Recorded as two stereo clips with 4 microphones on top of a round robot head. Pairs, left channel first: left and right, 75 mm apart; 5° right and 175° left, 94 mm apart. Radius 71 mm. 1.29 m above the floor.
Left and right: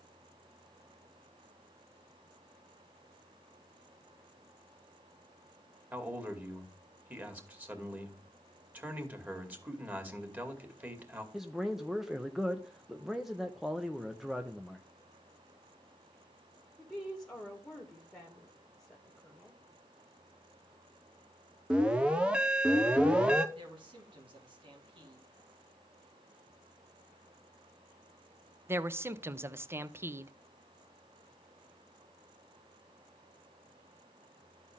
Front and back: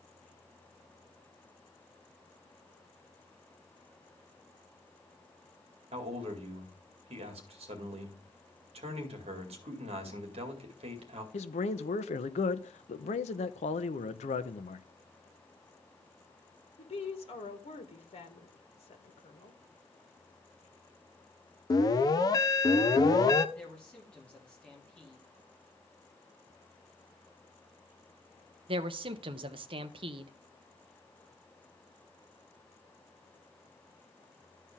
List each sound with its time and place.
5.9 s a man speaking: 155° right, 2.5 m
11.3 s a man speaking: 5° right, 0.7 m
16.8 s a woman speaking: straight ahead, 1.6 m
21.7 s an alarm: 20° right, 0.8 m
23.6 s a man speaking: 85° right, 2.5 m
28.7 s a man speaking: 150° right, 0.8 m